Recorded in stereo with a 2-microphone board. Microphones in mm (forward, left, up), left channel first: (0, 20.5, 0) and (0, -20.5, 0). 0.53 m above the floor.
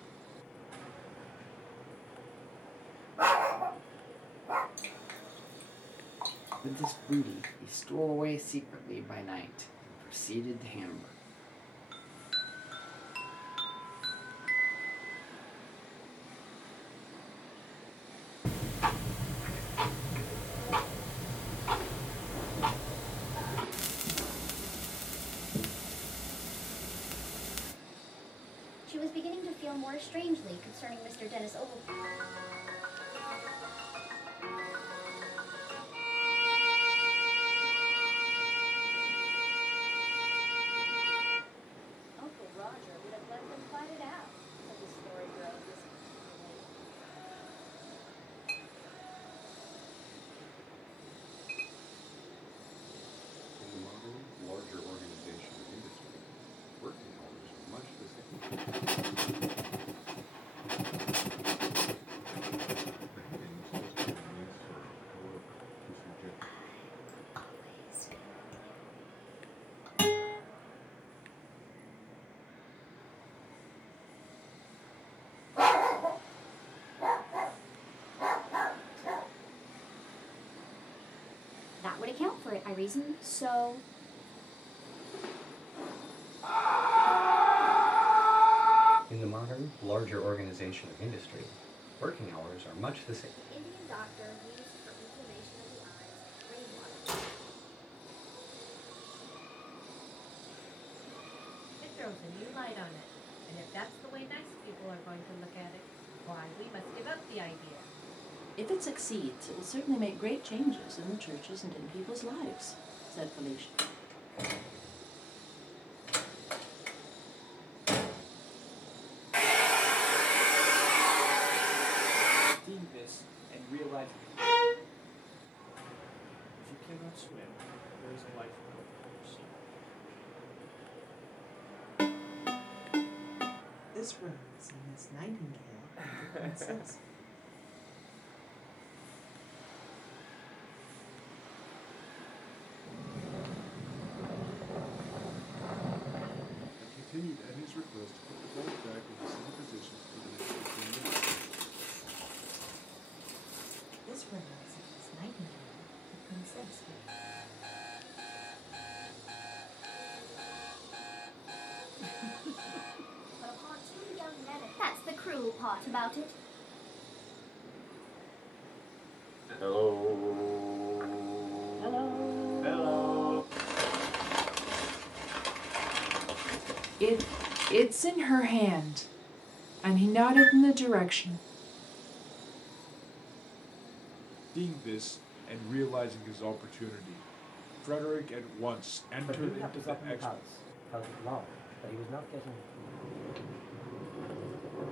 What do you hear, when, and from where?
3.2 s a dog barking: 70° right (ahead or behind), 0.8 m
4.8 s dripping: 65° right (ahead or behind), 1.0 m
6.6 s a man speaking: 35° left (ahead or behind), 1.1 m
11.9 s a chime: 5° right (ahead or behind), 0.6 m
18.4 s ticking: 20° left (ahead or behind), 1.8 m
23.7 s a thud: 5° left (ahead or behind), 0.7 m
28.9 s a woman speaking: 5° left (ahead or behind), 2.0 m
31.9 s a piano: 50° right (ahead or behind), 1.0 m
35.9 s a violin: 30° right (ahead or behind), 1.4 m
42.2 s a woman speaking: 10° right (ahead or behind), 1.5 m
48.5 s a clink: 20° left (ahead or behind), 1.5 m
53.6 s a man speaking: centre (ahead or behind), 1.2 m
58.3 s breathing: 35° left (ahead or behind), 0.5 m
63.1 s a man speaking: 55° left (ahead or behind), 2.0 m
66.4 s whispering: 60° left (ahead or behind), 1.9 m
70.0 s a guitar: 45° left (ahead or behind), 1.6 m
75.6 s a dog barking: 15° left (ahead or behind), 1.4 m
81.8 s a woman speaking: 15° left (ahead or behind), 0.8 m
86.4 s a scream: 25° left (ahead or behind), 0.9 m
89.1 s a man speaking: 10° left (ahead or behind), 1.9 m
93.4 s a woman speaking: 35° right (ahead or behind), 1.3 m
97.1 s a gunshot: 5° left (ahead or behind), 0.6 m
101.8 s a woman speaking: 55° left (ahead or behind), 2.0 m
108.6 s a woman speaking: centre (ahead or behind), 1.0 m
113.8 s a door slam: 35° left (ahead or behind), 1.6 m
119.3 s a hair dryer: 25° left (ahead or behind), 0.9 m
122.6 s a man speaking: 45° right (ahead or behind), 1.0 m
124.4 s a violin: 25° left (ahead or behind), 1.4 m
126.6 s a man speaking: 5° left (ahead or behind), 0.9 m
132.0 s a ringtone: 40° left (ahead or behind), 0.8 m
133.9 s a woman speaking: centre (ahead or behind), 1.3 m
136.0 s laughter: 25° right (ahead or behind), 0.8 m
142.9 s snoring: 65° right (ahead or behind), 0.6 m
146.8 s a man speaking: 10° right (ahead or behind), 0.6 m
150.4 s a crack: 50° left (ahead or behind), 1.4 m
154.1 s a woman speaking: 15° right (ahead or behind), 1.5 m
157.1 s an alarm clock: 5° right (ahead or behind), 1.6 m
162.0 s a giggle: 65° right (ahead or behind), 0.8 m
163.4 s a woman speaking: 5° right (ahead or behind), 1.0 m
164.8 s a woman speaking: 45° left (ahead or behind), 0.9 m
169.5 s singing: 15° right (ahead or behind), 0.9 m
173.5 s crumpling: centre (ahead or behind), 0.9 m
177.0 s a woman speaking: centre (ahead or behind), 0.8 m
180.4 s a flute: 35° right (ahead or behind), 0.6 m
184.6 s a man speaking: 15° left (ahead or behind), 0.6 m
189.3 s a man speaking: 40° left (ahead or behind), 1.4 m
192.7 s snoring: 10° right (ahead or behind), 1.2 m